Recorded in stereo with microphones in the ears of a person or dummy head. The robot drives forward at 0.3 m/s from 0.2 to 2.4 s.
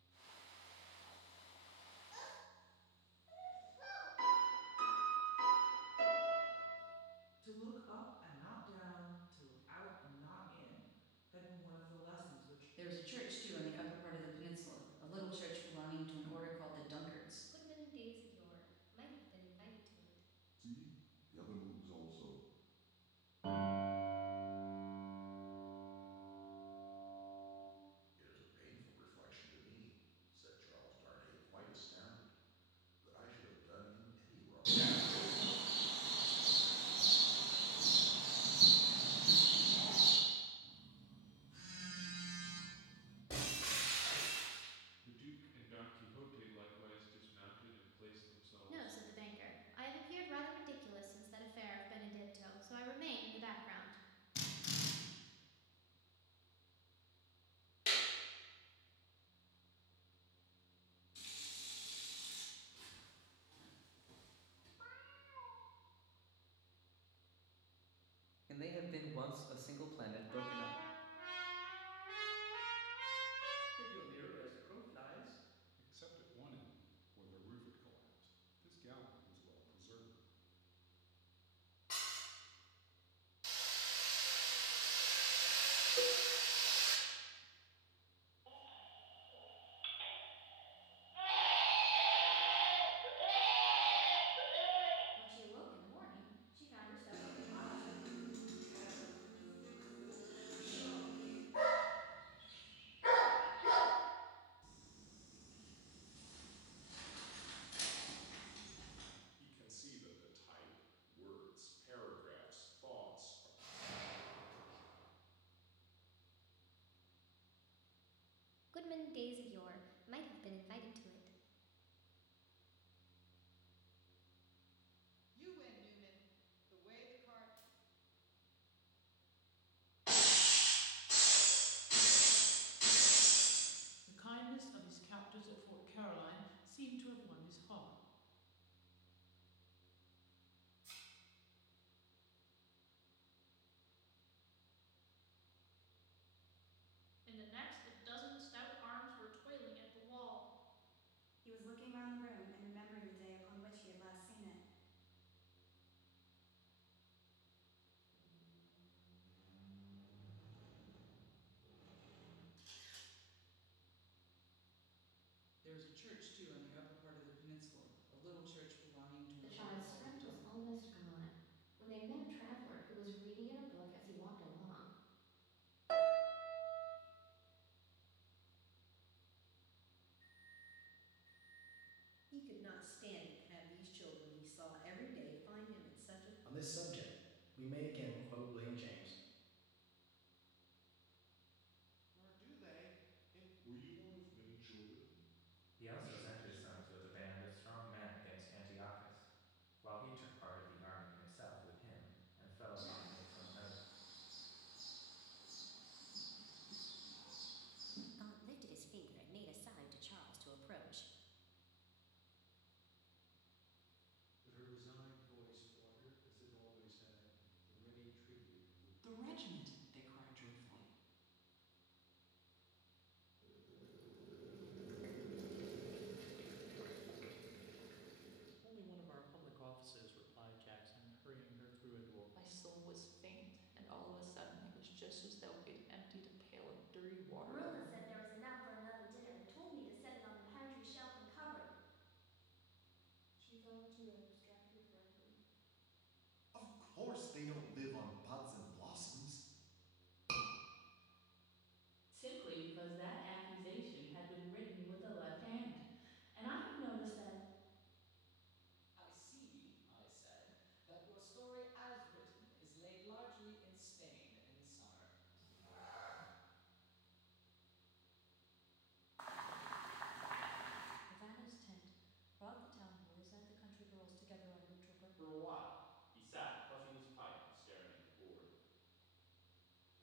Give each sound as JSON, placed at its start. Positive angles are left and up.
{"t": 2.1, "sound": "a child speaking", "side_deg": 0, "distance_m": 1.1}
{"t": 4.2, "sound": "a piano", "side_deg": -60, "distance_m": 1.1}
{"t": 7.4, "sound": "a woman speaking", "side_deg": 50, "distance_m": 0.7}
{"t": 12.8, "sound": "a woman speaking", "side_deg": -5, "distance_m": 0.8}
{"t": 17.5, "sound": "a woman speaking", "side_deg": -50, "distance_m": 1.2}
{"t": 20.6, "sound": "a man speaking", "side_deg": -45, "distance_m": 0.5}
{"t": 23.4, "sound": "a piano", "side_deg": -45, "distance_m": 1.2}
{"t": 28.2, "sound": "a man speaking", "side_deg": -50, "distance_m": 1.3}
{"t": 34.6, "sound": "a bird", "side_deg": -65, "distance_m": 1.7}
{"t": 40.6, "sound": "a phone buzzing", "side_deg": -15, "distance_m": 1.8}
{"t": 43.3, "sound": "breaking glass", "side_deg": 15, "distance_m": 1.6}
{"t": 45.0, "sound": "a man speaking", "side_deg": -65, "distance_m": 1.6}
{"t": 48.7, "sound": "a woman speaking", "side_deg": -55, "distance_m": 0.7}
{"t": 54.4, "sound": "a drill", "side_deg": 65, "distance_m": 0.5}
{"t": 57.9, "sound": "a clap", "side_deg": 30, "distance_m": 0.6}
{"t": 61.1, "sound": "a running tap", "side_deg": 25, "distance_m": 0.9}
{"t": 62.6, "sound": "footsteps", "side_deg": -35, "distance_m": 2.0}
{"t": 64.8, "sound": "a cat meowing", "side_deg": 20, "distance_m": 0.9}
{"t": 68.5, "sound": "a man speaking", "side_deg": -55, "distance_m": 0.6}
{"t": 70.3, "sound": "a trumpet", "side_deg": -35, "distance_m": 1.2}
{"t": 73.8, "sound": "a man speaking", "side_deg": -65, "distance_m": 0.8}
{"t": 75.8, "sound": "a man speaking", "side_deg": -50, "distance_m": 0.8}
{"t": 81.9, "sound": "dishes clattering", "side_deg": 30, "distance_m": 0.8}
{"t": 83.4, "sound": "hammering", "side_deg": -25, "distance_m": 0.6}
{"t": 86.0, "sound": "a cowbell", "side_deg": -15, "distance_m": 0.8}
{"t": 88.5, "sound": "a baby crying", "side_deg": -45, "distance_m": 1.0}
{"t": 95.2, "sound": "a woman speaking", "side_deg": 5, "distance_m": 0.6}
{"t": 97.1, "sound": "a guitar", "side_deg": -10, "distance_m": 0.7}
{"t": 101.5, "sound": "a dog barking", "side_deg": 35, "distance_m": 1.4}
{"t": 104.6, "sound": "crumpling", "side_deg": 25, "distance_m": 1.1}
{"t": 109.4, "sound": "a man speaking", "side_deg": -65, "distance_m": 1.2}
{"t": 113.6, "sound": "a whoosh", "side_deg": -25, "distance_m": 0.6}
{"t": 118.7, "sound": "a woman speaking", "side_deg": -50, "distance_m": 0.5}
{"t": 125.3, "sound": "a woman speaking", "side_deg": -75, "distance_m": 0.8}
{"t": 127.6, "sound": "a ringtone", "side_deg": 25, "distance_m": 1.4}
{"t": 130.1, "sound": "breaking glass", "side_deg": 0, "distance_m": 1.9}
{"t": 134.1, "sound": "a woman speaking", "side_deg": 80, "distance_m": 0.5}
{"t": 140.8, "sound": "a thud", "side_deg": -20, "distance_m": 1.2}
{"t": 147.3, "sound": "a woman speaking", "side_deg": -70, "distance_m": 1.2}
{"t": 151.4, "sound": "a woman speaking", "side_deg": -5, "distance_m": 1.3}
{"t": 158.1, "sound": "a squeak", "side_deg": -35, "distance_m": 0.7}
{"t": 162.6, "sound": "a camera shutter", "side_deg": -75, "distance_m": 1.3}
{"t": 165.6, "sound": "a woman speaking", "side_deg": -45, "distance_m": 1.7}
{"t": 169.4, "sound": "a woman speaking", "side_deg": -70, "distance_m": 1.6}
{"t": 175.9, "sound": "a piano", "side_deg": -30, "distance_m": 0.6}
{"t": 180.2, "sound": "a microwave", "side_deg": 10, "distance_m": 0.8}
{"t": 182.3, "sound": "a woman speaking", "side_deg": -40, "distance_m": 0.7}
{"t": 186.4, "sound": "a man speaking", "side_deg": -35, "distance_m": 1.0}
{"t": 192.1, "sound": "a man speaking", "side_deg": 0, "distance_m": 0.6}
{"t": 193.6, "sound": "a man speaking", "side_deg": -45, "distance_m": 1.0}
{"t": 195.8, "sound": "a man speaking", "side_deg": 15, "distance_m": 0.7}
{"t": 202.8, "sound": "a bird", "side_deg": -25, "distance_m": 0.8}
{"t": 208.2, "sound": "a woman speaking", "side_deg": -65, "distance_m": 0.6}
{"t": 214.4, "sound": "a man speaking", "side_deg": -10, "distance_m": 1.9}
{"t": 219.0, "sound": "a woman speaking", "side_deg": -40, "distance_m": 1.2}
{"t": 223.4, "sound": "boiling", "side_deg": -55, "distance_m": 0.8}
{"t": 228.6, "sound": "a man speaking", "side_deg": -30, "distance_m": 0.6}
{"t": 232.3, "sound": "a woman speaking", "side_deg": -45, "distance_m": 0.7}
{"t": 237.5, "sound": "a woman speaking", "side_deg": -10, "distance_m": 1.2}
{"t": 243.4, "sound": "a woman speaking", "side_deg": -70, "distance_m": 1.6}
{"t": 246.5, "sound": "a man speaking", "side_deg": -50, "distance_m": 0.8}
{"t": 250.3, "sound": "a scream", "side_deg": -35, "distance_m": 0.7}
{"t": 252.1, "sound": "a woman speaking", "side_deg": -20, "distance_m": 1.6}
{"t": 259.0, "sound": "a man speaking", "side_deg": 25, "distance_m": 1.4}
{"t": 265.4, "sound": "a cat meowing", "side_deg": -35, "distance_m": 1.4}
{"t": 269.2, "sound": "boiling", "side_deg": 10, "distance_m": 0.5}
{"t": 271.1, "sound": "a woman speaking", "side_deg": 5, "distance_m": 0.6}
{"t": 275.2, "sound": "a man speaking", "side_deg": -50, "distance_m": 1.3}